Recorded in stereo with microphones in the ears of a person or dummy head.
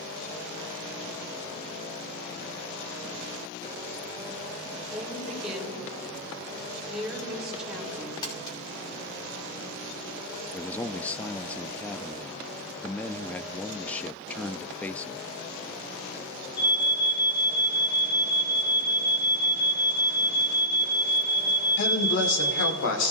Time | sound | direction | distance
4.9 | a woman speaking | 5° right (ahead or behind) | 3.5 m
8.2 | crumpling | 25° left (ahead or behind) | 3.5 m
10.5 | a man speaking | 10° left (ahead or behind) | 0.5 m
16.6 | an alarm | 60° left (ahead or behind) | 1.6 m
21.8 | a man speaking | 70° left (ahead or behind) | 1.9 m